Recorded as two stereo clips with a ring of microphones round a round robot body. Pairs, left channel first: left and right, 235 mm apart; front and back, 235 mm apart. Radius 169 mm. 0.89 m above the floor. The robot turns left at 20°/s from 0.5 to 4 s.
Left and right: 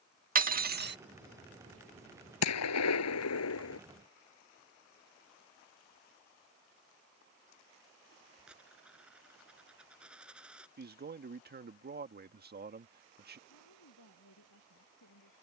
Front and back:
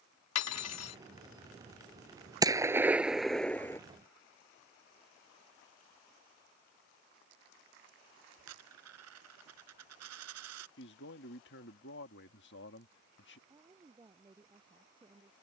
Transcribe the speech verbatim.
He's going to return to Broadway this autumn, and she...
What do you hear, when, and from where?
0.3 s cutlery clinking: 35° right; by 1.0 s 45° right
2.4 s a gunshot: 105° left; by 3.8 s 80° left
8.4 s a dropped coin: 175° right
10.8 s a man speaking: 45° right
13.5 s a woman speaking: 110° left